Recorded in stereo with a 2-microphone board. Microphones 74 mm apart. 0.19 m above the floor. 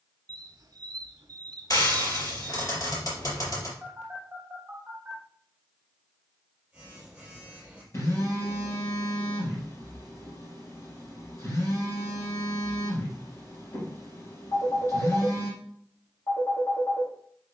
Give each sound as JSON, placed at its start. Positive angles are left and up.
{"t": 0.3, "sound": "a squeak", "side_deg": -60, "distance_m": 0.7}
{"t": 1.7, "sound": "frying", "side_deg": 55, "distance_m": 4.0}
{"t": 3.8, "sound": "a phone buzzing", "side_deg": -10, "distance_m": 3.0}
{"t": 7.9, "sound": "a phone buzzing", "side_deg": 45, "distance_m": 3.5}
{"t": 14.5, "sound": "a phone ringing", "side_deg": 50, "distance_m": 3.0}